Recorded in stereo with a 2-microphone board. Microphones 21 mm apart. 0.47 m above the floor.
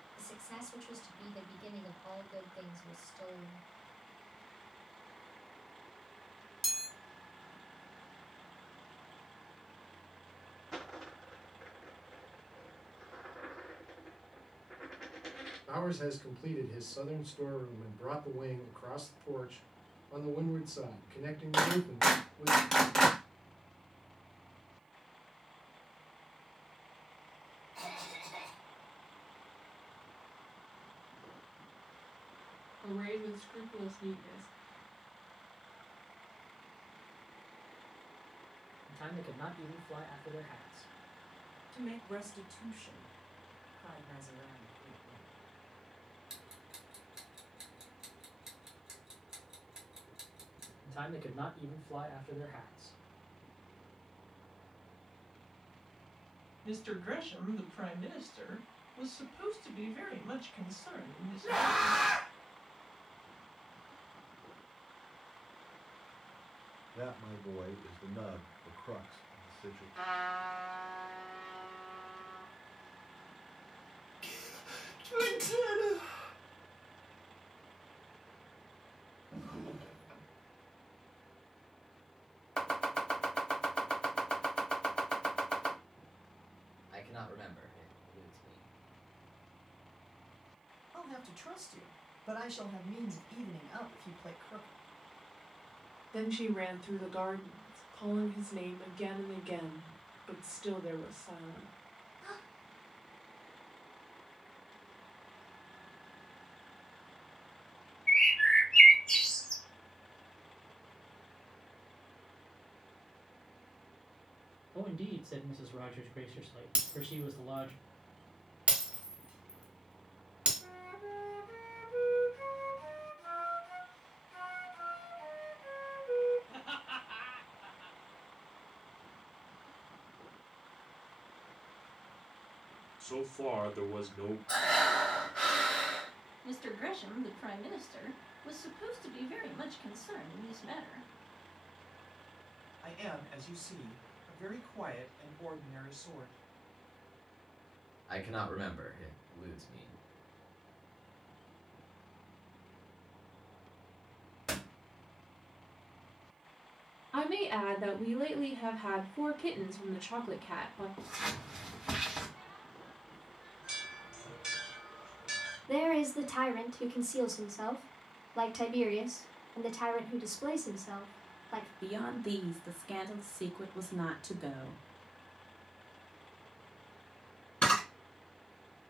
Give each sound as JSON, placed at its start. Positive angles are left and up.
{"t": 0.2, "sound": "a woman speaking", "side_deg": 25, "distance_m": 1.8}
{"t": 6.6, "sound": "a chime", "side_deg": 0, "distance_m": 0.6}
{"t": 10.7, "sound": "a dropped coin", "side_deg": 15, "distance_m": 1.3}
{"t": 15.7, "sound": "a man speaking", "side_deg": 0, "distance_m": 1.5}
{"t": 21.5, "sound": "a clap", "side_deg": 20, "distance_m": 1.1}
{"t": 27.7, "sound": "a cough", "side_deg": -5, "distance_m": 1.6}
{"t": 32.8, "sound": "a woman speaking", "side_deg": -5, "distance_m": 1.2}
{"t": 38.9, "sound": "a man speaking", "side_deg": 35, "distance_m": 1.0}
{"t": 41.7, "sound": "a woman speaking", "side_deg": 0, "distance_m": 1.6}
{"t": 46.3, "sound": "ticking", "side_deg": -25, "distance_m": 0.9}
{"t": 50.8, "sound": "a man speaking", "side_deg": 35, "distance_m": 0.9}
{"t": 56.6, "sound": "a woman speaking", "side_deg": 5, "distance_m": 1.8}
{"t": 61.4, "sound": "a scream", "side_deg": -25, "distance_m": 1.5}
{"t": 67.0, "sound": "a man speaking", "side_deg": 25, "distance_m": 1.0}
{"t": 70.0, "sound": "a trumpet", "side_deg": 10, "distance_m": 1.2}
{"t": 74.2, "sound": "a sneeze", "side_deg": 25, "distance_m": 1.6}
{"t": 79.3, "sound": "a drawer", "side_deg": -15, "distance_m": 1.0}
{"t": 82.6, "sound": "chopping", "side_deg": 70, "distance_m": 0.9}
{"t": 86.9, "sound": "a man speaking", "side_deg": 25, "distance_m": 1.1}
{"t": 90.9, "sound": "a woman speaking", "side_deg": -25, "distance_m": 0.8}
{"t": 96.1, "sound": "a woman speaking", "side_deg": -20, "distance_m": 1.2}
{"t": 102.2, "sound": "a gasp", "side_deg": 25, "distance_m": 1.9}
{"t": 108.1, "sound": "a bird", "side_deg": 55, "distance_m": 0.6}
{"t": 114.7, "sound": "a man speaking", "side_deg": -35, "distance_m": 1.1}
{"t": 116.8, "sound": "breaking glass", "side_deg": -80, "distance_m": 0.6}
{"t": 120.6, "sound": "a flute", "side_deg": 5, "distance_m": 1.6}
{"t": 126.5, "sound": "laughter", "side_deg": 30, "distance_m": 1.8}
{"t": 133.0, "sound": "a man speaking", "side_deg": 30, "distance_m": 0.7}
{"t": 134.5, "sound": "breathing", "side_deg": 45, "distance_m": 1.4}
{"t": 136.4, "sound": "a woman speaking", "side_deg": 20, "distance_m": 1.2}
{"t": 142.8, "sound": "a man speaking", "side_deg": 0, "distance_m": 2.0}
{"t": 148.1, "sound": "a man speaking", "side_deg": 10, "distance_m": 0.8}
{"t": 154.5, "sound": "a door slam", "side_deg": 15, "distance_m": 1.6}
{"t": 157.1, "sound": "a woman speaking", "side_deg": 20, "distance_m": 0.7}
{"t": 161.0, "sound": "scissors", "side_deg": -25, "distance_m": 1.4}
{"t": 162.4, "sound": "a bell", "side_deg": -30, "distance_m": 1.2}
{"t": 165.7, "sound": "a woman speaking", "side_deg": -15, "distance_m": 0.8}
{"t": 171.8, "sound": "a woman speaking", "side_deg": -5, "distance_m": 0.7}
{"t": 177.6, "sound": "a camera shutter", "side_deg": 70, "distance_m": 1.1}